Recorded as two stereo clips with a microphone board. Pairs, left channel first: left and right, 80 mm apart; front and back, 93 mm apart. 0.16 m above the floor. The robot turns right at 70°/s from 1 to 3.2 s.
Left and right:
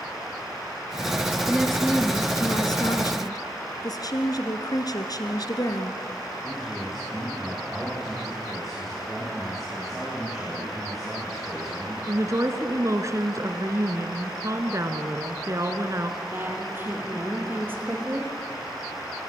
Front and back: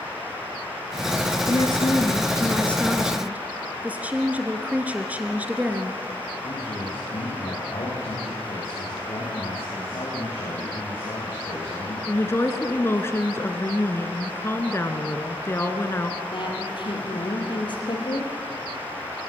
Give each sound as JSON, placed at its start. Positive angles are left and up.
{"t": 1.5, "sound": "a woman speaking", "azimuth_deg": -10, "distance_m": 2.0}
{"t": 6.4, "sound": "a man speaking", "azimuth_deg": -5, "distance_m": 9.0}
{"t": 12.1, "sound": "a woman speaking", "azimuth_deg": -55, "distance_m": 2.0}
{"t": 16.3, "sound": "a woman speaking", "azimuth_deg": -25, "distance_m": 5.5}